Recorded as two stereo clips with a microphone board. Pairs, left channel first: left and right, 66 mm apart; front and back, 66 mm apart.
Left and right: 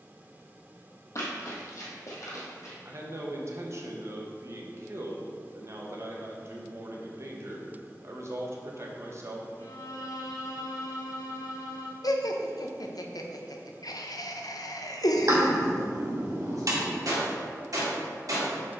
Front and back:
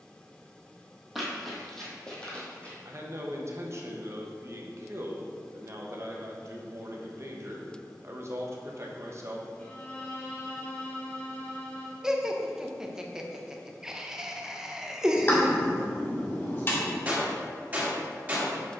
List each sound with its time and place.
1.1 s running footsteps: 95° left, 1.7 m; by 2.8 s 65° left, 2 m
2.9 s a man speaking: 135° right, 0.9 m
9.6 s a violin: 65° left, 1.0 m
12.0 s laughter: 100° left, 0.7 m
15.2 s a pop: 55° right, 1.1 m
17.1 s a gunshot: 110° right, 2 m